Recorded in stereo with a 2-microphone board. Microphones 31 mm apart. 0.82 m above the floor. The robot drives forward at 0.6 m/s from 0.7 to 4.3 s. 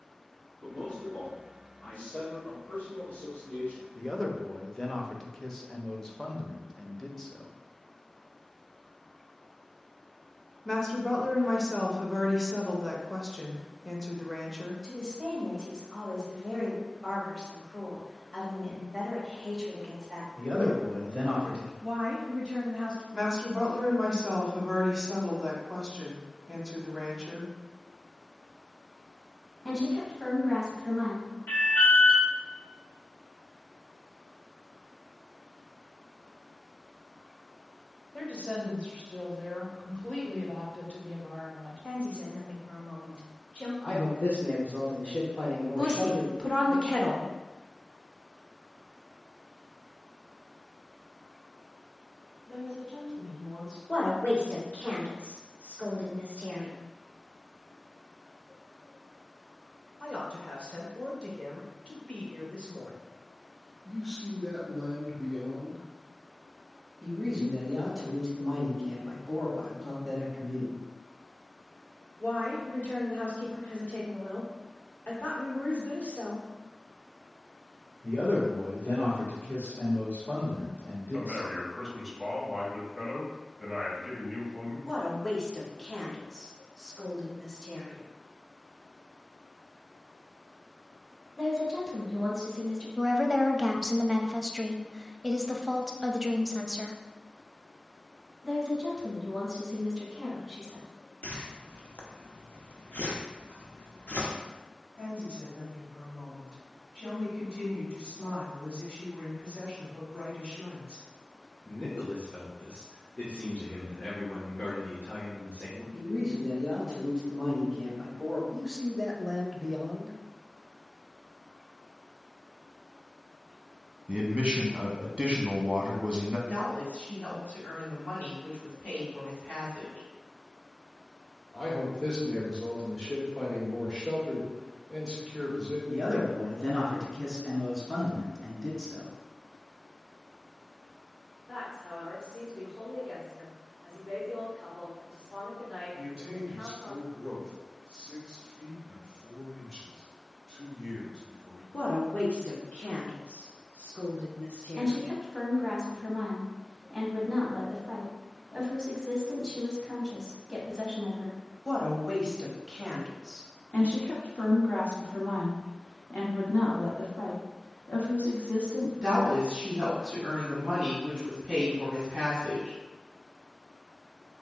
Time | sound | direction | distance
0.6 | a man speaking | 35° left (ahead or behind) | 2.0 m
4.0 | a man speaking | 10° left (ahead or behind) | 0.5 m
10.7 | a woman speaking | 10° left (ahead or behind) | 0.8 m
14.8 | a woman speaking | centre (ahead or behind) | 1.7 m
20.4 | a man speaking | 65° left (ahead or behind) | 1.8 m
21.8 | a woman speaking | 30° right (ahead or behind) | 0.8 m
23.1 | a woman speaking | 15° right (ahead or behind) | 1.4 m
29.6 | a woman speaking | 15° left (ahead or behind) | 1.1 m
31.5 | an alarm | 75° left (ahead or behind) | 1.3 m
38.1 | a woman speaking | 35° left (ahead or behind) | 1.1 m
41.8 | a woman speaking | 45° left (ahead or behind) | 1.4 m
43.8 | a man speaking | 45° left (ahead or behind) | 0.8 m
45.8 | a woman speaking | 25° left (ahead or behind) | 0.8 m
52.5 | a woman speaking | 10° right (ahead or behind) | 1.5 m
53.9 | a woman speaking | 50° left (ahead or behind) | 1.9 m
60.0 | a man speaking | 35° left (ahead or behind) | 0.8 m
63.9 | a man speaking | 10° left (ahead or behind) | 1.8 m
67.0 | a man speaking | centre (ahead or behind) | 1.7 m
72.2 | a woman speaking | 60° left (ahead or behind) | 1.7 m
78.0 | a man speaking | 60° left (ahead or behind) | 1.6 m
81.1 | a man speaking | 5° right (ahead or behind) | 1.5 m
84.9 | a woman speaking | 20° left (ahead or behind) | 1.5 m
91.4 | a woman speaking | 10° left (ahead or behind) | 1.3 m
93.0 | a woman speaking | 5° right (ahead or behind) | 0.5 m
98.4 | a woman speaking | 10° right (ahead or behind) | 1.9 m
101.2 | a whoosh | 60° left (ahead or behind) | 0.7 m
105.0 | a woman speaking | 30° left (ahead or behind) | 1.9 m
111.7 | a man speaking | 30° left (ahead or behind) | 0.9 m
115.9 | a man speaking | 15° left (ahead or behind) | 1.2 m
118.5 | a man speaking | 10° right (ahead or behind) | 0.6 m
124.1 | a man speaking | 20° right (ahead or behind) | 0.8 m
126.5 | a woman speaking | 45° left (ahead or behind) | 1.6 m
131.5 | a man speaking | 15° left (ahead or behind) | 1.4 m
135.9 | a man speaking | 5° left (ahead or behind) | 1.4 m
141.5 | a woman speaking | 20° left (ahead or behind) | 1.8 m
145.9 | a man speaking | 5° left (ahead or behind) | 1.9 m
151.7 | a woman speaking | 50° left (ahead or behind) | 0.7 m
154.8 | a woman speaking | 10° right (ahead or behind) | 1.5 m
161.7 | a woman speaking | 20° left (ahead or behind) | 1.0 m
163.7 | a woman speaking | 55° left (ahead or behind) | 1.2 m
169.0 | a woman speaking | 20° right (ahead or behind) | 1.1 m